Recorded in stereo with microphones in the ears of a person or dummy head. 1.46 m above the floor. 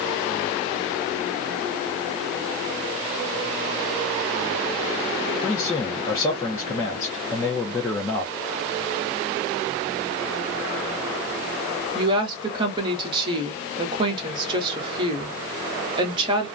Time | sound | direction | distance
5.4 | a man speaking | 15° left (ahead or behind) | 0.6 m
11.9 | a woman speaking | 30° right (ahead or behind) | 1.0 m